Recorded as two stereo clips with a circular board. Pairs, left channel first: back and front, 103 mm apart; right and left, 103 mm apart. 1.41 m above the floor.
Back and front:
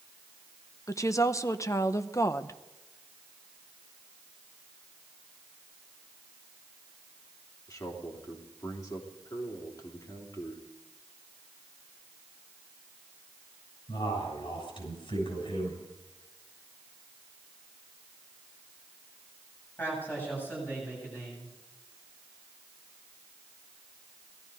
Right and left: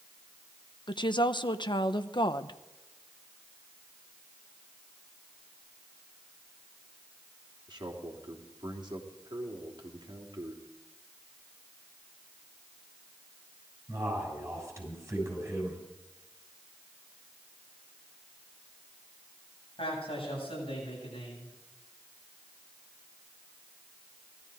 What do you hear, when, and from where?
0.9 s a woman speaking: 125° right, 0.8 m
7.7 s a man speaking: 130° left, 3 m
13.9 s a man speaking: 150° left, 7 m
19.8 s a man speaking: 110° right, 7.5 m